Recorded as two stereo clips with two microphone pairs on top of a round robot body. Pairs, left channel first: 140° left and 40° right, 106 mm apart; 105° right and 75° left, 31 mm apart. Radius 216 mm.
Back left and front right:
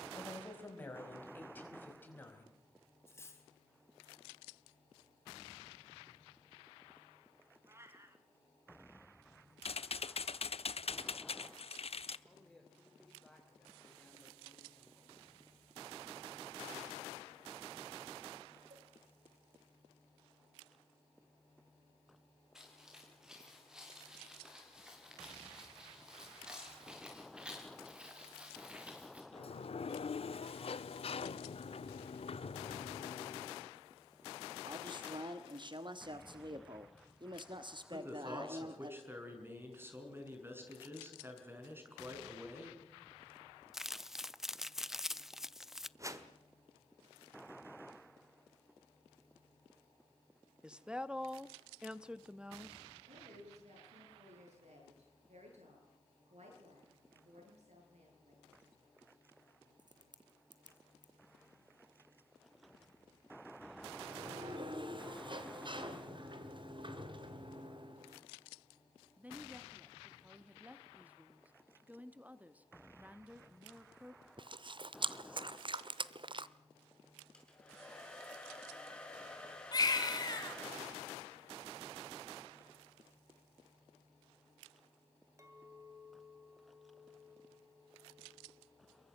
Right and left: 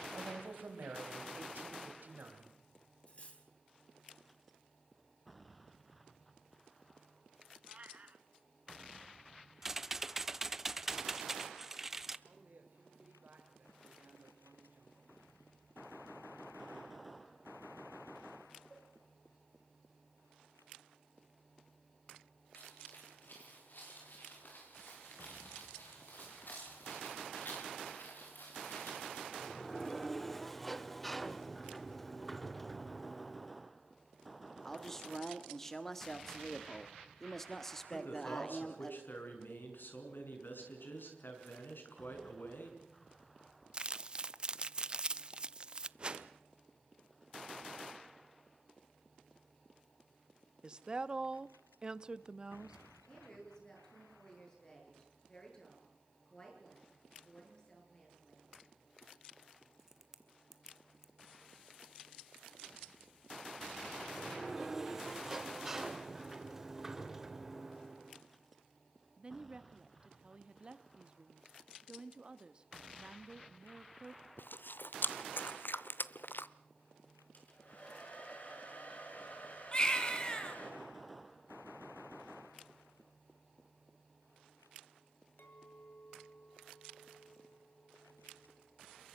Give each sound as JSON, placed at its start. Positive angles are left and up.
{"t": 0.1, "sound": "a woman speaking", "azimuth_deg": 65, "distance_m": 5.0}
{"t": 3.1, "sound": "cutlery clinking", "azimuth_deg": -155, "distance_m": 2.5}
{"t": 7.7, "sound": "a cat meowing", "azimuth_deg": 25, "distance_m": 1.4}
{"t": 9.6, "sound": "typing on a keyboard", "azimuth_deg": 155, "distance_m": 1.0}
{"t": 12.3, "sound": "a man speaking", "azimuth_deg": 55, "distance_m": 3.5}
{"t": 18.7, "sound": "a cowbell", "azimuth_deg": -25, "distance_m": 4.5}
{"t": 22.6, "sound": "footsteps", "azimuth_deg": -130, "distance_m": 9.0}
{"t": 29.3, "sound": "a sliding door", "azimuth_deg": 170, "distance_m": 0.6}
{"t": 34.6, "sound": "a man speaking", "azimuth_deg": -30, "distance_m": 1.7}
{"t": 37.9, "sound": "a man speaking", "azimuth_deg": -110, "distance_m": 6.0}
{"t": 43.7, "sound": "crumpling", "azimuth_deg": 45, "distance_m": 0.8}
{"t": 46.0, "sound": "a whoosh", "azimuth_deg": 15, "distance_m": 1.7}
{"t": 50.6, "sound": "a woman speaking", "azimuth_deg": 35, "distance_m": 1.2}
{"t": 53.0, "sound": "a woman speaking", "azimuth_deg": -40, "distance_m": 9.5}
{"t": 59.8, "sound": "a crack", "azimuth_deg": 0, "distance_m": 2.0}
{"t": 64.0, "sound": "a sliding door", "azimuth_deg": -5, "distance_m": 2.0}
{"t": 69.2, "sound": "a woman speaking", "azimuth_deg": 30, "distance_m": 1.3}
{"t": 74.4, "sound": "chewing", "azimuth_deg": -85, "distance_m": 0.7}
{"t": 77.3, "sound": "a hair dryer", "azimuth_deg": -140, "distance_m": 5.5}
{"t": 79.7, "sound": "a baby crying", "azimuth_deg": -170, "distance_m": 2.0}
{"t": 85.4, "sound": "a clink", "azimuth_deg": -105, "distance_m": 2.5}